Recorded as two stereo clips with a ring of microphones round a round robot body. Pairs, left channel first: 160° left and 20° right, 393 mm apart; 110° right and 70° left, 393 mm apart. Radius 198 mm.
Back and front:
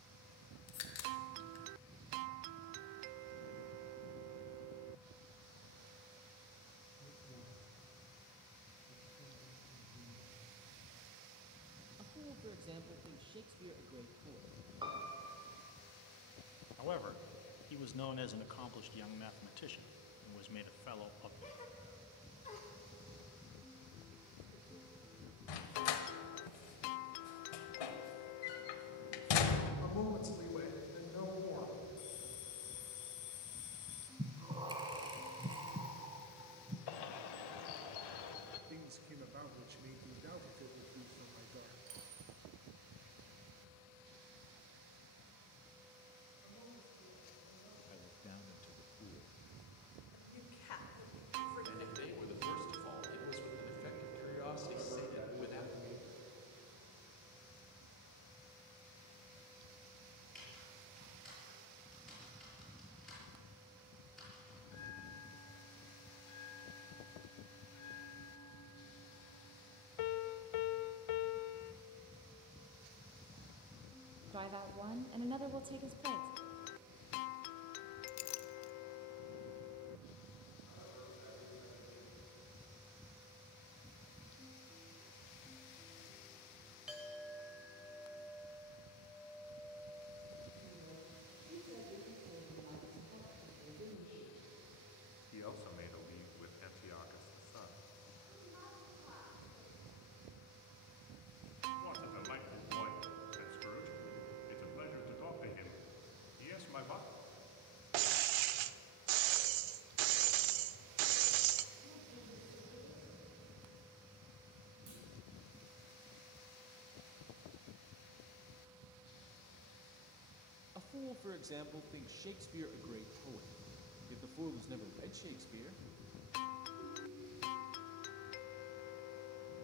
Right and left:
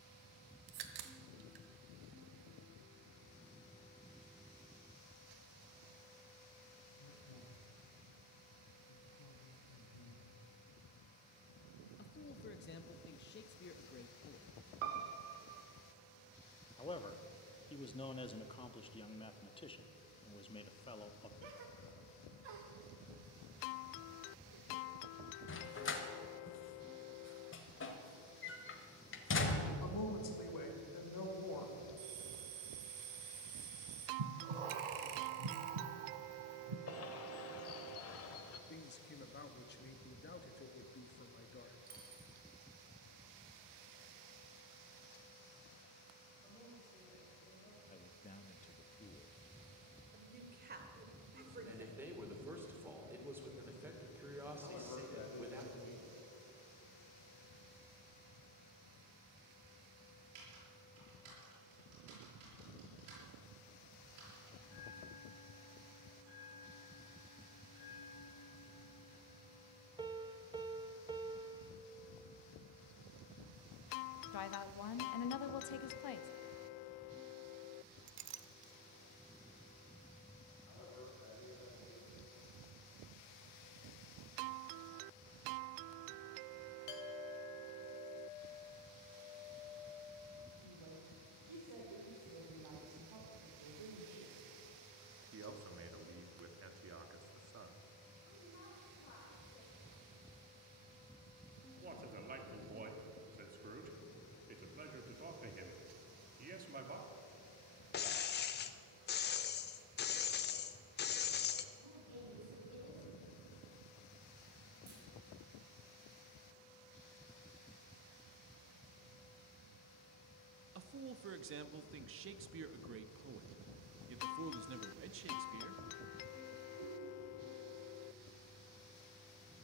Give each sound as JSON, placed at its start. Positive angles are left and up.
{"t": 0.7, "sound": "a crack", "azimuth_deg": 105, "distance_m": 1.4}
{"t": 7.0, "sound": "a man speaking", "azimuth_deg": -130, "distance_m": 1.9}
{"t": 12.0, "sound": "a man speaking", "azimuth_deg": -85, "distance_m": 0.5}
{"t": 14.8, "sound": "a piano", "azimuth_deg": 55, "distance_m": 1.8}
{"t": 16.8, "sound": "a man speaking", "azimuth_deg": 175, "distance_m": 0.8}
{"t": 21.4, "sound": "a gasp", "azimuth_deg": 85, "distance_m": 2.0}
{"t": 25.5, "sound": "a dog barking", "azimuth_deg": -175, "distance_m": 1.4}
{"t": 29.8, "sound": "a woman speaking", "azimuth_deg": -155, "distance_m": 2.5}
{"t": 32.0, "sound": "a bell", "azimuth_deg": 110, "distance_m": 1.3}
{"t": 34.2, "sound": "breathing", "azimuth_deg": 55, "distance_m": 1.3}
{"t": 36.9, "sound": "a bird", "azimuth_deg": -170, "distance_m": 1.2}
{"t": 38.7, "sound": "a man speaking", "azimuth_deg": -70, "distance_m": 1.0}
{"t": 41.9, "sound": "a dropped coin", "azimuth_deg": 0, "distance_m": 3.0}
{"t": 46.4, "sound": "a woman speaking", "azimuth_deg": -30, "distance_m": 3.5}
{"t": 47.9, "sound": "a man speaking", "azimuth_deg": -160, "distance_m": 0.6}
{"t": 50.1, "sound": "a woman speaking", "azimuth_deg": 135, "distance_m": 2.0}
{"t": 51.7, "sound": "a man speaking", "azimuth_deg": 150, "distance_m": 2.5}
{"t": 54.6, "sound": "a man speaking", "azimuth_deg": -85, "distance_m": 1.6}
{"t": 60.4, "sound": "typing on a keyboard", "azimuth_deg": 70, "distance_m": 6.5}
{"t": 64.6, "sound": "a bell", "azimuth_deg": -150, "distance_m": 2.5}
{"t": 70.0, "sound": "a piano", "azimuth_deg": 145, "distance_m": 0.6}
{"t": 74.3, "sound": "a woman speaking", "azimuth_deg": -100, "distance_m": 0.8}
{"t": 78.1, "sound": "a clink", "azimuth_deg": 130, "distance_m": 0.5}
{"t": 80.7, "sound": "a man speaking", "azimuth_deg": -70, "distance_m": 4.0}
{"t": 86.9, "sound": "a clink", "azimuth_deg": -110, "distance_m": 1.6}
{"t": 90.6, "sound": "a woman speaking", "azimuth_deg": 45, "distance_m": 2.5}
{"t": 95.3, "sound": "a man speaking", "azimuth_deg": 120, "distance_m": 1.3}
{"t": 98.2, "sound": "a woman speaking", "azimuth_deg": -105, "distance_m": 3.5}
{"t": 101.8, "sound": "a man speaking", "azimuth_deg": 130, "distance_m": 1.8}
{"t": 107.9, "sound": "breaking glass", "azimuth_deg": -45, "distance_m": 0.7}
{"t": 111.7, "sound": "a woman speaking", "azimuth_deg": 50, "distance_m": 6.0}
{"t": 114.9, "sound": "a clunk", "azimuth_deg": 0, "distance_m": 5.5}
{"t": 120.8, "sound": "a man speaking", "azimuth_deg": 50, "distance_m": 0.7}
{"t": 126.8, "sound": "a ringtone", "azimuth_deg": 55, "distance_m": 2.0}